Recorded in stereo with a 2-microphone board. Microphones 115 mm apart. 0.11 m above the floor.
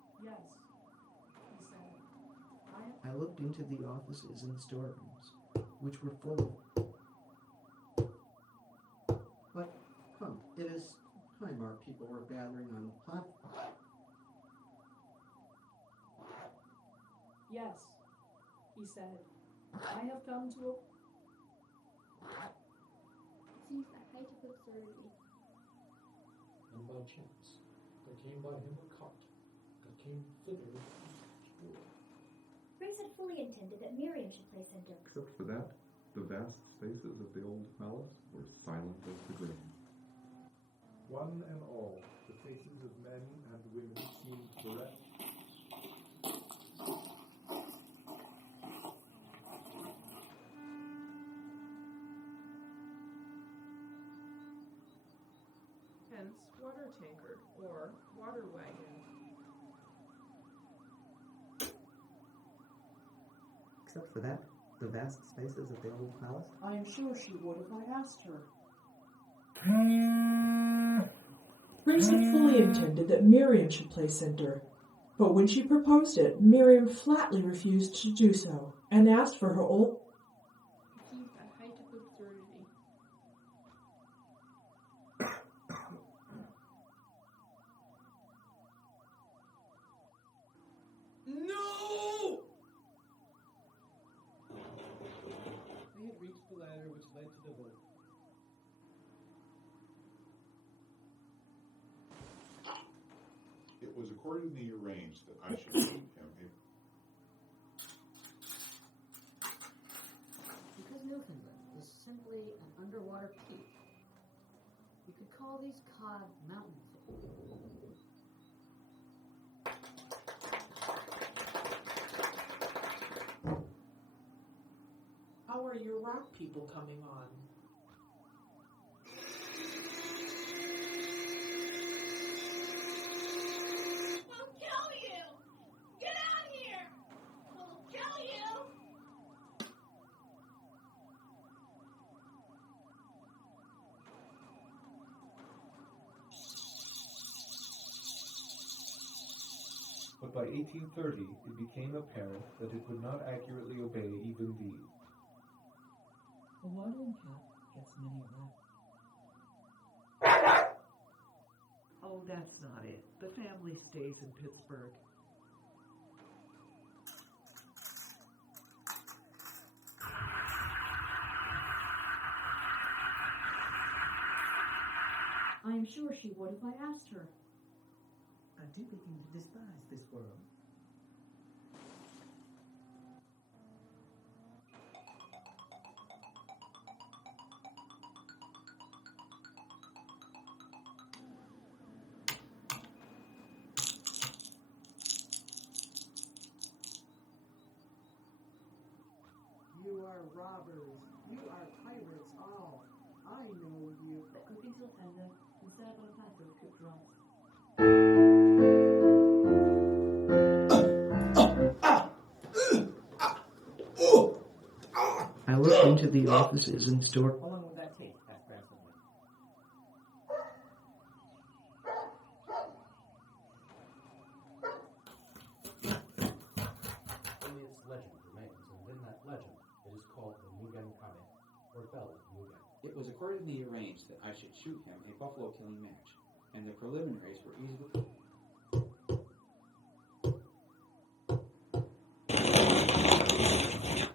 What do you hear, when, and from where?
0.2 s a woman speaking: 20° right (ahead or behind), 1.8 m
3.0 s a man speaking: 5° right (ahead or behind), 1.1 m
5.5 s a thud: 25° right (ahead or behind), 0.6 m
9.5 s a man speaking: 5° left (ahead or behind), 1.8 m
13.4 s a zipper: 35° left (ahead or behind), 1.2 m
17.5 s a woman speaking: 20° right (ahead or behind), 2 m
19.7 s a zipper: 40° left (ahead or behind), 0.6 m
23.6 s a woman speaking: 30° left (ahead or behind), 1.9 m
26.7 s a man speaking: 40° right (ahead or behind), 2 m
32.8 s a woman speaking: 15° left (ahead or behind), 3 m
35.0 s a man speaking: 10° right (ahead or behind), 1.7 m
41.1 s a man speaking: 25° right (ahead or behind), 1.8 m
44.0 s footsteps: 40° right (ahead or behind), 0.9 m; by 50.3 s 15° right (ahead or behind), 3 m
50.5 s a flute: 30° right (ahead or behind), 1.6 m
56.1 s a woman speaking: centre (ahead or behind), 1.7 m
61.6 s breaking glass: 70° left (ahead or behind), 1.7 m
63.9 s a man speaking: 30° right (ahead or behind), 1.4 m
66.6 s a woman speaking: 35° right (ahead or behind), 3 m
69.5 s a phone buzzing: 15° right (ahead or behind), 0.9 m
71.9 s a woman speaking: 35° left (ahead or behind), 2 m
81.0 s a woman speaking: 10° right (ahead or behind), 1.5 m
85.2 s a cough: 20° right (ahead or behind), 1.5 m
91.3 s a shout: centre (ahead or behind), 1.7 m
94.5 s running footsteps: 85° left, 2.5 m; by 95.8 s 80° left, 1.9 m
95.9 s a man speaking: 10° left (ahead or behind), 2 m
102.2 s ticking: 40° right (ahead or behind), 1.0 m
103.8 s a man speaking: 10° right (ahead or behind), 3 m
105.5 s a sneeze: 20° left (ahead or behind), 1.2 m
107.8 s cutlery clinking: 40° right (ahead or behind), 1.8 m
110.8 s a man speaking: 35° right (ahead or behind), 1.5 m
117.1 s a splash: 55° left (ahead or behind), 1.5 m
119.7 s a clap: 40° right (ahead or behind), 2.5 m
123.4 s knocking: 30° left (ahead or behind), 1.5 m
125.5 s a woman speaking: 50° right (ahead or behind), 2 m
129.0 s a blender: 10° left (ahead or behind), 3 m
134.3 s a shout: 10° left (ahead or behind), 3.5 m
139.6 s a snare drum: 35° right (ahead or behind), 0.5 m
146.3 s a rattle: 60° left (ahead or behind), 2 m
150.2 s a man speaking: 10° right (ahead or behind), 3.5 m
156.6 s a woman speaking: 55° left (ahead or behind), 3 m
160.2 s a dog barking: 10° left (ahead or behind), 3.5 m
162.0 s a woman speaking: 10° right (ahead or behind), 1.1 m
167.1 s cutlery clinking: 25° right (ahead or behind), 0.8 m
170.0 s an alarm: 15° left (ahead or behind), 1.7 m
175.6 s a woman speaking: 10° left (ahead or behind), 1.3 m
178.6 s a man speaking: 25° right (ahead or behind), 2 m
184.9 s a ringtone: 55° right (ahead or behind), 0.8 m
191.1 s typing on a keyboard: 5° left (ahead or behind), 0.9 m
193.8 s chewing: 60° right (ahead or behind), 0.5 m
199.7 s a woman speaking: 30° left (ahead or behind), 1.2 m
204.3 s a woman speaking: 15° left (ahead or behind), 1.7 m
207.8 s a piano: 40° left (ahead or behind), 1.1 m
210.7 s a shout: 5° left (ahead or behind), 1.6 m
215.5 s a man speaking: 10° right (ahead or behind), 1.1 m
217.4 s a man speaking: 20° left (ahead or behind), 3 m
220.3 s a dog barking: 30° left (ahead or behind), 2.5 m
225.1 s tearing paper: 55° right (ahead or behind), 1.2 m
227.4 s a man speaking: 10° left (ahead or behind), 3.5 m
232.8 s a man speaking: 50° right (ahead or behind), 1.7 m
237.9 s a thud: 45° left (ahead or behind), 1.4 m
242.3 s crumpling: 70° left (ahead or behind), 0.5 m